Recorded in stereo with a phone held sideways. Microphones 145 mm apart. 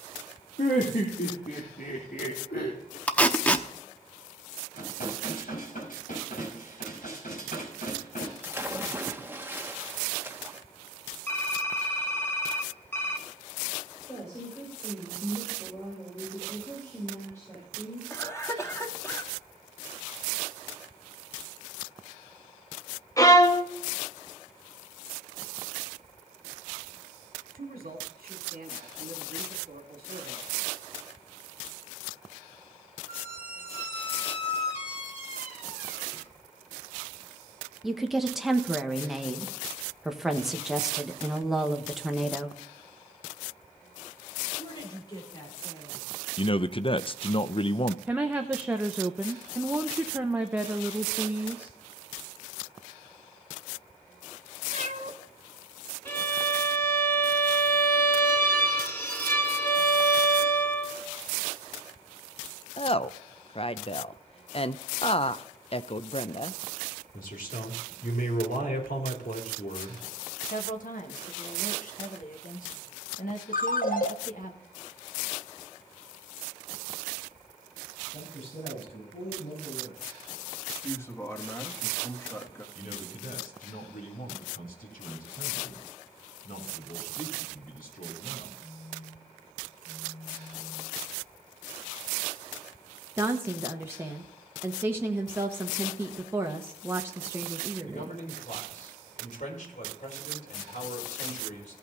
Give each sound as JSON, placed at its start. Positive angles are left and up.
{"t": 0.6, "sound": "laughter", "side_deg": 70, "distance_m": 2.5}
{"t": 3.1, "sound": "tape being pulled", "side_deg": 10, "distance_m": 0.8}
{"t": 4.7, "sound": "dishes clattering", "side_deg": 70, "distance_m": 5.0}
{"t": 8.4, "sound": "a splash", "side_deg": -15, "distance_m": 0.9}
{"t": 11.3, "sound": "typing on a keyboard", "side_deg": 15, "distance_m": 1.1}
{"t": 14.1, "sound": "a woman speaking", "side_deg": 20, "distance_m": 5.5}
{"t": 18.1, "sound": "a cough", "side_deg": 20, "distance_m": 1.8}
{"t": 23.2, "sound": "a violin", "side_deg": 25, "distance_m": 0.7}
{"t": 27.5, "sound": "a man speaking", "side_deg": -85, "distance_m": 2.5}
{"t": 33.1, "sound": "a squeak", "side_deg": 40, "distance_m": 1.9}
{"t": 37.8, "sound": "a woman speaking", "side_deg": 0, "distance_m": 1.2}
{"t": 44.6, "sound": "a woman speaking", "side_deg": 35, "distance_m": 3.0}
{"t": 46.4, "sound": "a man speaking", "side_deg": 35, "distance_m": 0.5}
{"t": 48.0, "sound": "a woman speaking", "side_deg": -10, "distance_m": 0.7}
{"t": 54.7, "sound": "a cat meowing", "side_deg": -55, "distance_m": 1.2}
{"t": 56.0, "sound": "a violin", "side_deg": 15, "distance_m": 3.0}
{"t": 62.8, "sound": "a woman speaking", "side_deg": 40, "distance_m": 0.5}
{"t": 67.1, "sound": "a man speaking", "side_deg": 75, "distance_m": 2.5}
{"t": 70.5, "sound": "a woman speaking", "side_deg": 65, "distance_m": 1.6}
{"t": 73.5, "sound": "a ringtone", "side_deg": 70, "distance_m": 0.9}
{"t": 78.1, "sound": "a man speaking", "side_deg": 45, "distance_m": 6.0}
{"t": 80.8, "sound": "a man speaking", "side_deg": 20, "distance_m": 1.6}
{"t": 82.8, "sound": "a man speaking", "side_deg": 75, "distance_m": 3.0}
{"t": 88.6, "sound": "a phone buzzing", "side_deg": 30, "distance_m": 6.0}
{"t": 93.2, "sound": "a woman speaking", "side_deg": -15, "distance_m": 1.0}
{"t": 97.8, "sound": "a man speaking", "side_deg": 60, "distance_m": 4.5}